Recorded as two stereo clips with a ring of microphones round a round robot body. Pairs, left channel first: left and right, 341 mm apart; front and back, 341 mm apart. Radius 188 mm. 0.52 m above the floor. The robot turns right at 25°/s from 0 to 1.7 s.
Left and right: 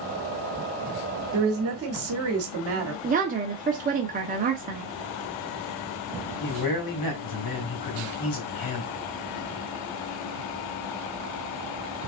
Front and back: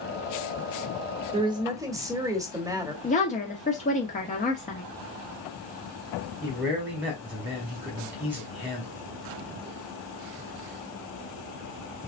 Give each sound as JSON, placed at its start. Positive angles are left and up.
{"t": 1.3, "sound": "a woman speaking", "azimuth_deg": -115, "distance_m": 1.4}
{"t": 3.0, "sound": "a woman speaking", "azimuth_deg": -45, "distance_m": 1.0}
{"t": 6.4, "sound": "a man speaking", "azimuth_deg": 95, "distance_m": 1.9}